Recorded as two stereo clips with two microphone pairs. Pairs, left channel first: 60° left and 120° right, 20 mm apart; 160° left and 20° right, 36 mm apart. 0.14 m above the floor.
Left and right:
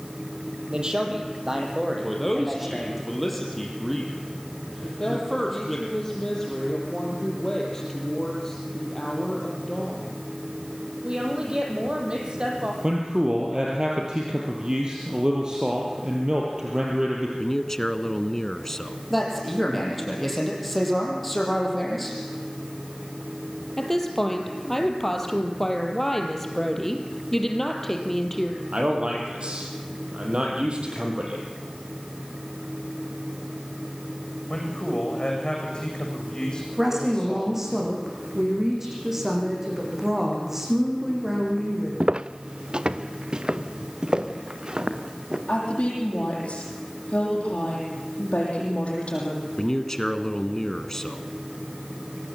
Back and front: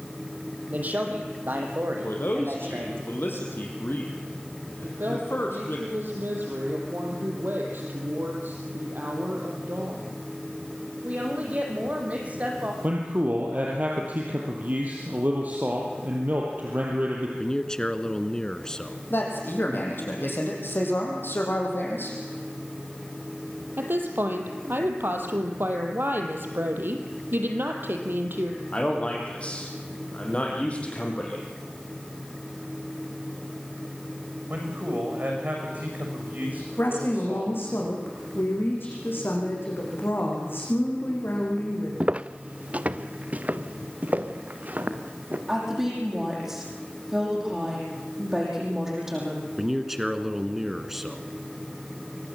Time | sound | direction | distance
0.7 | a man speaking | 65° right | 3.5 m
2.0 | a man speaking | 150° left | 3.5 m
4.8 | a woman speaking | straight ahead | 4 m
11.0 | a woman speaking | 70° right | 5.5 m
12.8 | a man speaking | 65° right | 3 m
17.4 | a man speaking | 115° left | 1.1 m
19.1 | a man speaking | 150° left | 5.5 m
23.8 | a woman speaking | 10° right | 3 m
28.7 | a man speaking | 150° right | 5.5 m
34.5 | a man speaking | 15° left | 7.5 m
36.8 | a woman speaking | 170° left | 7.5 m
42.0 | footsteps | 80° right | 0.6 m
45.5 | a woman speaking | 55° left | 6 m
49.6 | a man speaking | 45° left | 1.5 m